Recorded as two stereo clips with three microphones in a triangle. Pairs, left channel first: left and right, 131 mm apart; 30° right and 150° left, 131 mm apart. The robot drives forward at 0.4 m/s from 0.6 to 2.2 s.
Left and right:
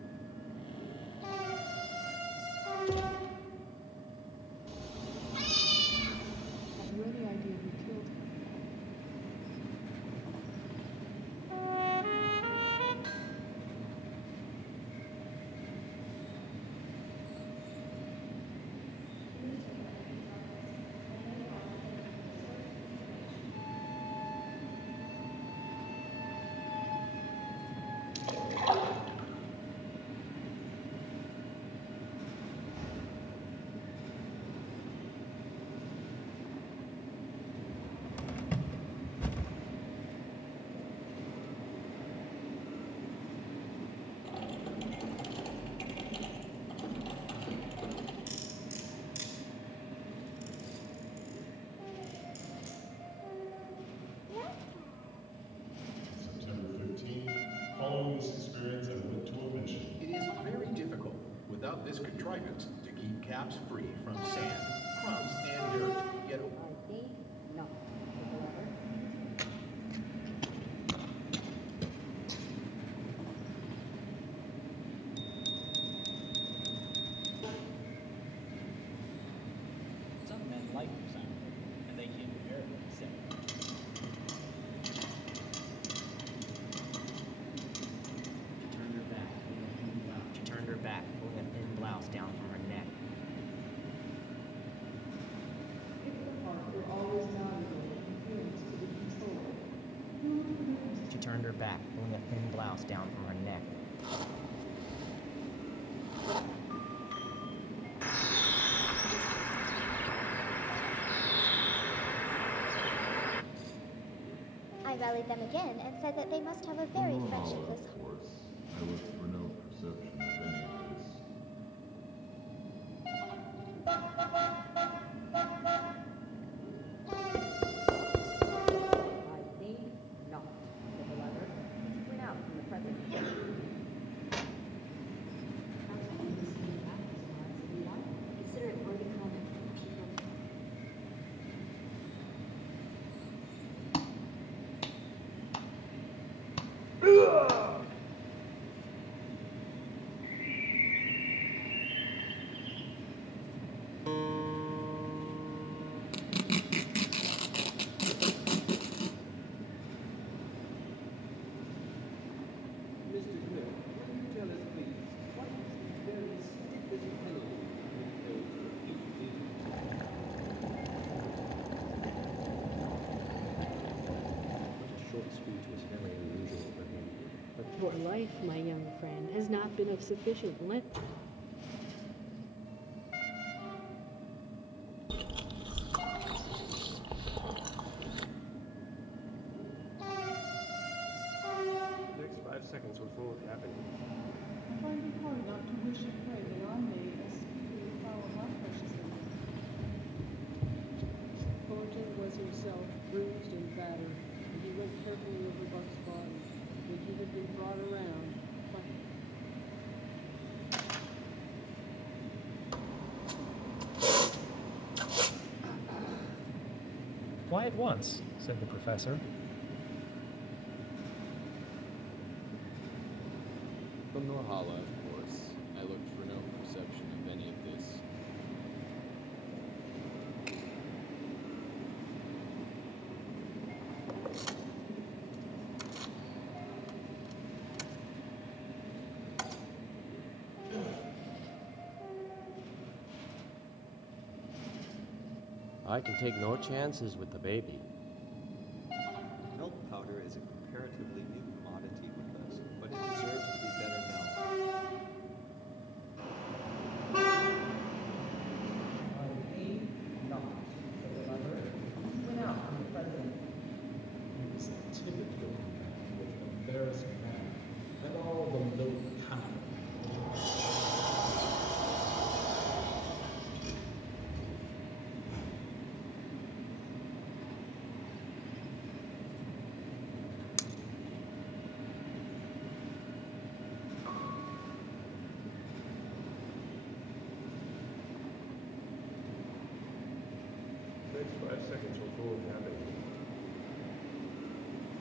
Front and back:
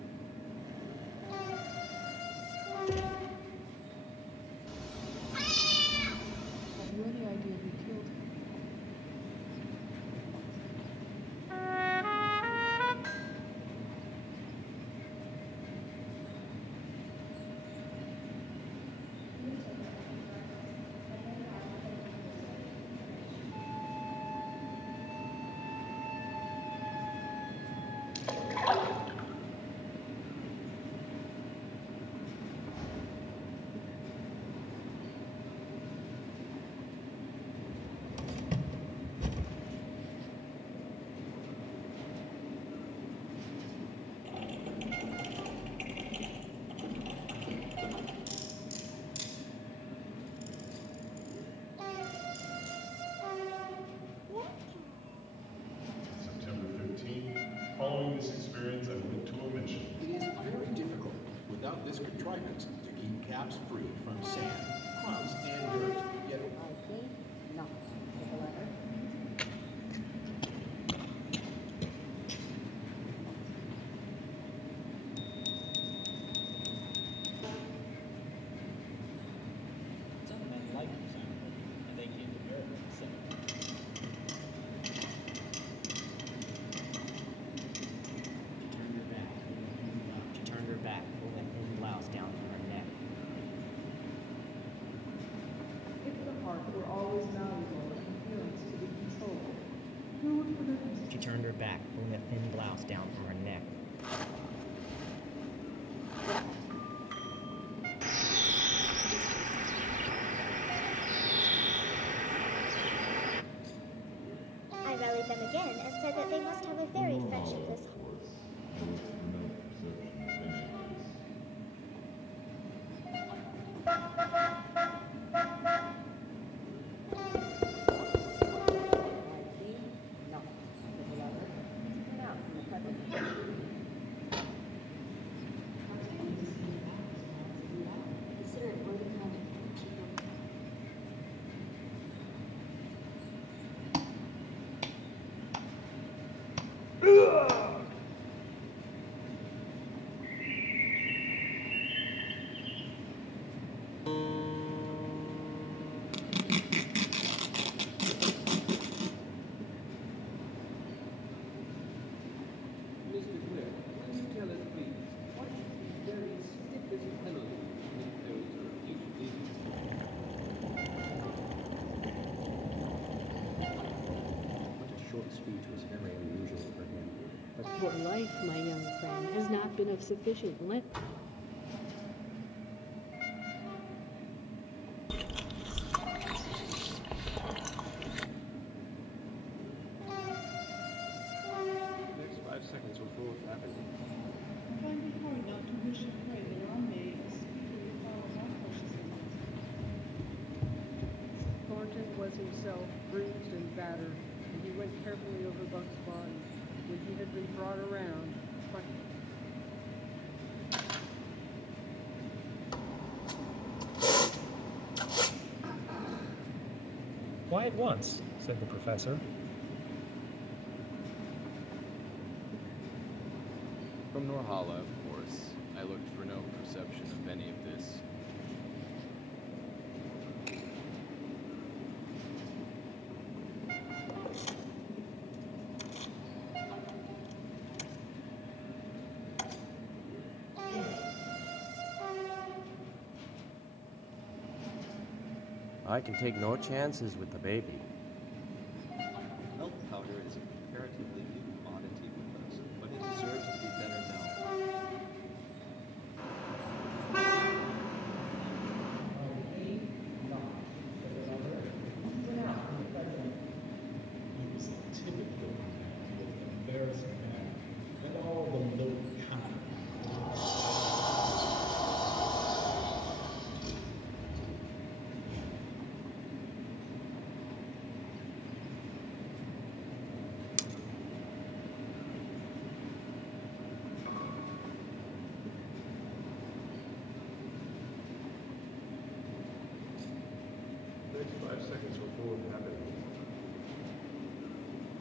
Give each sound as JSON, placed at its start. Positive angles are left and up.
{"t": 2.9, "sound": "a gunshot", "azimuth_deg": 135, "distance_m": 1.5}
{"t": 4.7, "sound": "a cat meowing", "azimuth_deg": -120, "distance_m": 2.5}
{"t": 6.8, "sound": "a woman speaking", "azimuth_deg": -155, "distance_m": 1.5}
{"t": 11.5, "sound": "a trumpet", "azimuth_deg": -130, "distance_m": 0.9}
{"t": 13.0, "sound": "hammering", "azimuth_deg": -140, "distance_m": 3.5}
{"t": 19.3, "sound": "a woman speaking", "azimuth_deg": -150, "distance_m": 9.5}
{"t": 23.5, "sound": "a flute", "azimuth_deg": -140, "distance_m": 8.5}
{"t": 28.1, "sound": "a splash", "azimuth_deg": -110, "distance_m": 4.0}
{"t": 32.6, "sound": "a whoosh", "azimuth_deg": -95, "distance_m": 5.5}
{"t": 37.7, "sound": "a cupboard door", "azimuth_deg": 165, "distance_m": 1.7}
{"t": 44.2, "sound": "typing on a keyboard", "azimuth_deg": 140, "distance_m": 5.0}
{"t": 48.3, "sound": "cutlery clinking", "azimuth_deg": -160, "distance_m": 4.5}
{"t": 54.3, "sound": "a child speaking", "azimuth_deg": 160, "distance_m": 0.7}
{"t": 56.1, "sound": "a man speaking", "azimuth_deg": -130, "distance_m": 7.0}
{"t": 60.0, "sound": "a man speaking", "azimuth_deg": -170, "distance_m": 4.0}
{"t": 66.6, "sound": "a woman speaking", "azimuth_deg": -90, "distance_m": 1.5}
{"t": 69.4, "sound": "footsteps", "azimuth_deg": -105, "distance_m": 1.6}
{"t": 75.2, "sound": "a bicycle bell", "azimuth_deg": -40, "distance_m": 2.0}
{"t": 77.4, "sound": "a snare drum", "azimuth_deg": -145, "distance_m": 7.0}
{"t": 80.3, "sound": "a man speaking", "azimuth_deg": -60, "distance_m": 2.5}
{"t": 83.3, "sound": "a pop", "azimuth_deg": 140, "distance_m": 2.5}
{"t": 88.6, "sound": "a man speaking", "azimuth_deg": -35, "distance_m": 2.5}
{"t": 90.3, "sound": "a man speaking", "azimuth_deg": 180, "distance_m": 1.6}
{"t": 96.0, "sound": "a woman speaking", "azimuth_deg": -105, "distance_m": 4.0}
{"t": 101.1, "sound": "a man speaking", "azimuth_deg": 150, "distance_m": 0.7}
{"t": 104.0, "sound": "a zipper", "azimuth_deg": -105, "distance_m": 1.2}
{"t": 106.7, "sound": "a doorbell", "azimuth_deg": -145, "distance_m": 8.5}
{"t": 108.0, "sound": "a bird", "azimuth_deg": 165, "distance_m": 0.6}
{"t": 114.8, "sound": "a woman speaking", "azimuth_deg": 140, "distance_m": 0.7}
{"t": 117.0, "sound": "a man speaking", "azimuth_deg": -40, "distance_m": 2.0}
{"t": 123.8, "sound": "a car horn", "azimuth_deg": -130, "distance_m": 3.0}
{"t": 127.1, "sound": "hammering", "azimuth_deg": -175, "distance_m": 1.5}
{"t": 129.2, "sound": "a woman speaking", "azimuth_deg": -175, "distance_m": 2.0}
{"t": 132.8, "sound": "a sneeze", "azimuth_deg": -125, "distance_m": 8.0}
{"t": 134.3, "sound": "knocking", "azimuth_deg": 180, "distance_m": 1.0}
{"t": 135.9, "sound": "a woman speaking", "azimuth_deg": 160, "distance_m": 9.5}
{"t": 138.3, "sound": "a woman speaking", "azimuth_deg": -165, "distance_m": 5.5}
{"t": 140.2, "sound": "crushing", "azimuth_deg": -140, "distance_m": 1.2}
{"t": 143.9, "sound": "a clap", "azimuth_deg": 130, "distance_m": 0.7}
{"t": 147.0, "sound": "a scream", "azimuth_deg": -50, "distance_m": 0.7}
{"t": 150.2, "sound": "a bird", "azimuth_deg": 145, "distance_m": 2.5}
{"t": 154.1, "sound": "a guitar", "azimuth_deg": -70, "distance_m": 1.4}
{"t": 156.1, "sound": "tearing paper", "azimuth_deg": 130, "distance_m": 1.0}
{"t": 163.1, "sound": "a man speaking", "azimuth_deg": -160, "distance_m": 2.0}
{"t": 169.6, "sound": "boiling", "azimuth_deg": 140, "distance_m": 2.5}
{"t": 174.8, "sound": "a man speaking", "azimuth_deg": -150, "distance_m": 1.6}
{"t": 177.8, "sound": "a woman speaking", "azimuth_deg": -60, "distance_m": 0.6}
{"t": 180.9, "sound": "a door slam", "azimuth_deg": -125, "distance_m": 4.5}
{"t": 185.1, "sound": "chewing", "azimuth_deg": -125, "distance_m": 1.0}
{"t": 192.1, "sound": "a man speaking", "azimuth_deg": -160, "distance_m": 1.6}
{"t": 194.7, "sound": "a woman speaking", "azimuth_deg": -35, "distance_m": 4.0}
{"t": 199.4, "sound": "running footsteps", "azimuth_deg": -125, "distance_m": 3.0}
{"t": 201.7, "sound": "a woman speaking", "azimuth_deg": -130, "distance_m": 0.9}
{"t": 210.7, "sound": "a camera shutter", "azimuth_deg": -160, "distance_m": 2.0}
{"t": 212.7, "sound": "a squeak", "azimuth_deg": -65, "distance_m": 0.9}
{"t": 215.6, "sound": "throat clearing", "azimuth_deg": -150, "distance_m": 3.5}
{"t": 217.5, "sound": "a man speaking", "azimuth_deg": 130, "distance_m": 0.5}
{"t": 224.1, "sound": "a man speaking", "azimuth_deg": -125, "distance_m": 0.6}
{"t": 230.5, "sound": "a finger snap", "azimuth_deg": -175, "distance_m": 5.5}
{"t": 234.1, "sound": "keys jangling", "azimuth_deg": -35, "distance_m": 1.5}
{"t": 240.7, "sound": "a gasp", "azimuth_deg": -50, "distance_m": 5.0}
{"t": 245.8, "sound": "a man speaking", "azimuth_deg": -145, "distance_m": 0.5}
{"t": 249.5, "sound": "a man speaking", "azimuth_deg": -150, "distance_m": 1.4}
{"t": 256.2, "sound": "a car horn", "azimuth_deg": -110, "distance_m": 9.0}
{"t": 259.1, "sound": "a woman speaking", "azimuth_deg": 175, "distance_m": 8.0}
{"t": 264.4, "sound": "a man speaking", "azimuth_deg": 150, "distance_m": 5.5}
{"t": 269.7, "sound": "a sliding door", "azimuth_deg": -85, "distance_m": 4.0}
{"t": 275.1, "sound": "a whoosh", "azimuth_deg": 160, "distance_m": 4.0}
{"t": 280.6, "sound": "scissors", "azimuth_deg": 155, "distance_m": 0.5}
{"t": 284.1, "sound": "a piano", "azimuth_deg": -40, "distance_m": 6.0}
{"t": 291.0, "sound": "a man speaking", "azimuth_deg": -160, "distance_m": 5.0}